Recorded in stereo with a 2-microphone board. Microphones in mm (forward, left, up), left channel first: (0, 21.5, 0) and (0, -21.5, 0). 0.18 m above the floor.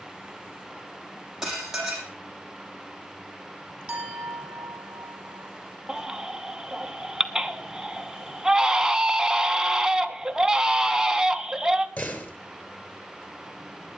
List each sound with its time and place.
1.4 s dishes clattering: 10° right (ahead or behind), 5 m
3.9 s a clink: 30° right (ahead or behind), 5 m
5.9 s a baby crying: 10° right (ahead or behind), 0.8 m
12.0 s a door slam: 45° left (ahead or behind), 2 m